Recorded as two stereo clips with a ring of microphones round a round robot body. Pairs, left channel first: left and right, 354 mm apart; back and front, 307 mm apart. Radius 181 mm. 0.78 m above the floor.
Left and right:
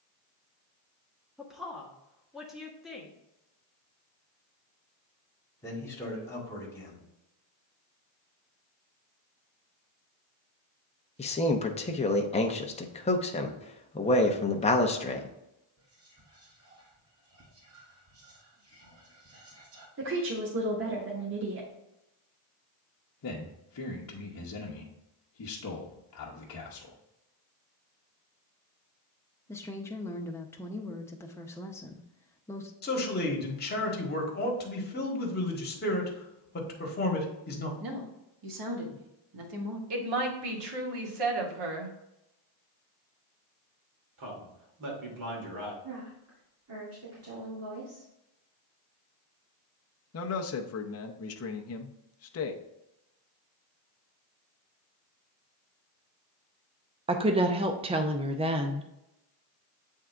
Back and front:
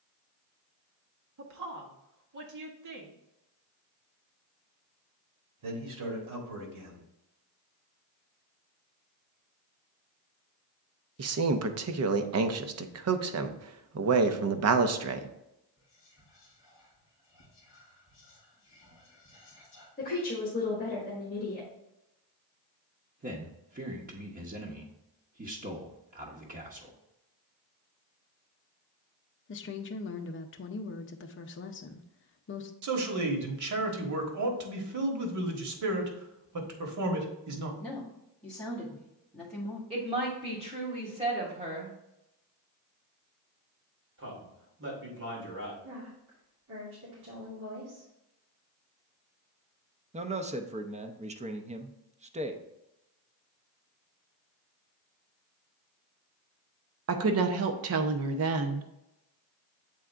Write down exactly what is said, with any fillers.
Then he started upward again. He seemed particularly anxious to coax him away from the balustrade. The creature was little better than an idiot. Then, fearing to meet his enemy, he stole out of the castle. The stranger learned about twenty words at the first lesson. Most social aid and charity work ought to be filled with religious spirit, but to perform it is not. No, you sounded me. Nothing more. It might be truly said of her. Come, let me blind your eye. Rock, urged a cajoling voice. No, no, said Ferdinand, restraining him. Stay. I could not help telling her then.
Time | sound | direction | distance
1.4 | a woman speaking | straight ahead | 1.5 m
5.6 | a man speaking | 10° left | 2 m
11.2 | a man speaking | 20° left | 0.7 m
15.8 | whispering | 135° right | 1.9 m
20.0 | a woman speaking | 130° right | 1.3 m
23.2 | a man speaking | 55° left | 1.0 m
29.5 | a woman speaking | 170° left | 0.6 m
32.8 | a man speaking | 25° left | 1.5 m
37.8 | a woman speaking | 95° right | 1.5 m
39.9 | a woman speaking | 75° right | 1.6 m
44.2 | a man speaking | 55° right | 2.5 m
45.8 | a woman speaking | 40° right | 2 m
50.1 | a man speaking | 60° left | 0.7 m
57.1 | a woman speaking | 20° right | 0.6 m